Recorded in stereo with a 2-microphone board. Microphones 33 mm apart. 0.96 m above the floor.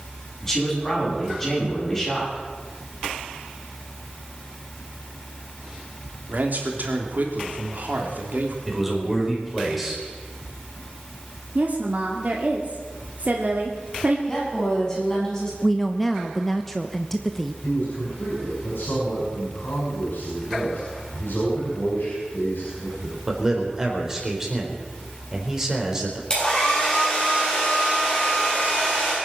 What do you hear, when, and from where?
0.4 s a man speaking: 10° left (ahead or behind), 9.5 m
6.3 s a man speaking: 60° right (ahead or behind), 3 m
8.7 s a man speaking: 10° right (ahead or behind), 4.5 m
11.6 s a woman speaking: 50° right (ahead or behind), 1.9 m
14.3 s a woman speaking: 15° left (ahead or behind), 7 m
15.6 s a woman speaking: 10° left (ahead or behind), 0.8 m
17.6 s a man speaking: 80° left, 6 m
23.3 s a man speaking: 10° right (ahead or behind), 4 m
26.3 s a hair dryer: 25° left (ahead or behind), 8 m